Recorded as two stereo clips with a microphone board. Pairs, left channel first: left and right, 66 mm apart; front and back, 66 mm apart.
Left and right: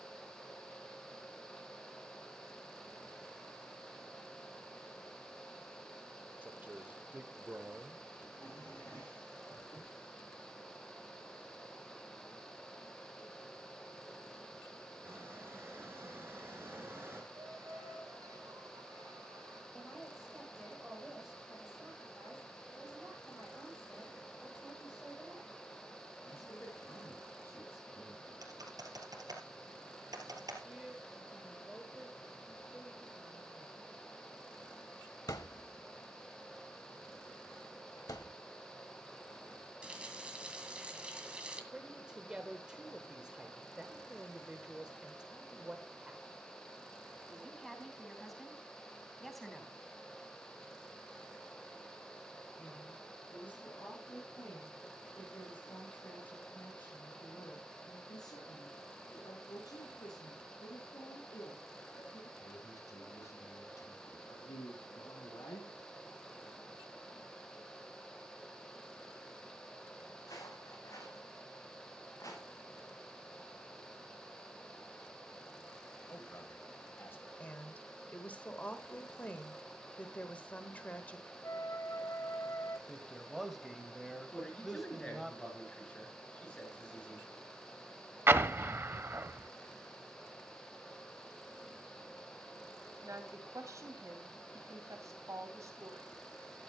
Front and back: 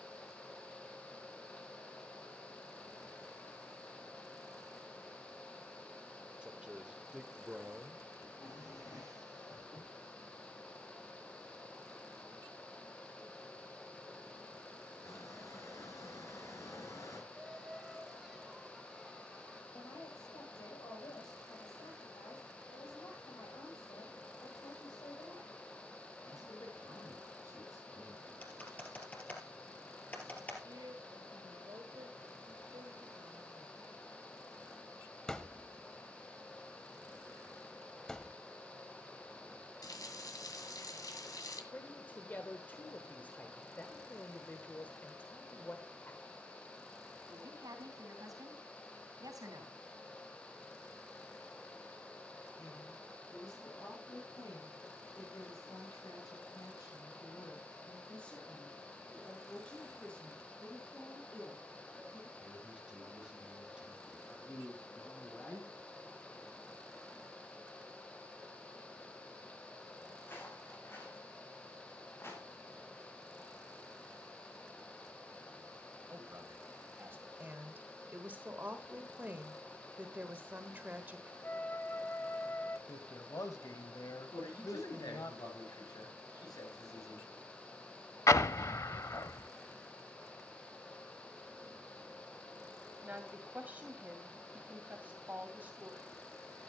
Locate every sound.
6.4 s a man speaking: 115° right, 0.9 m
8.2 s a drawer: 20° left, 9.5 m
15.1 s a squeak: 35° right, 3.5 m
17.3 s laughter: 95° right, 3.5 m
19.7 s a woman speaking: 5° right, 9.5 m
26.2 s a man speaking: 30° left, 6 m
28.4 s typing on a keyboard: 65° right, 2.5 m
30.6 s a woman speaking: 175° right, 4.5 m
35.3 s a thud: 80° left, 0.7 m
39.8 s a running tap: 15° right, 2 m
41.7 s a man speaking: 25° right, 1.2 m
47.3 s a woman speaking: straight behind, 3.5 m
52.6 s a woman speaking: 25° left, 8 m
58.1 s a woman speaking: 75° left, 4.5 m
62.4 s a man speaking: 105° left, 2.5 m
64.3 s a man speaking: 75° left, 3 m
70.2 s footsteps: 55° left, 7 m
76.1 s a man speaking: 135° left, 2.0 m
77.4 s a woman speaking: 140° left, 1.3 m
81.4 s a flute: 55° left, 0.6 m
82.9 s a man speaking: 5° right, 1.6 m
84.3 s a man speaking: 15° left, 5.5 m
88.3 s an explosion: 35° right, 0.6 m
93.0 s a woman speaking: 115° right, 2.5 m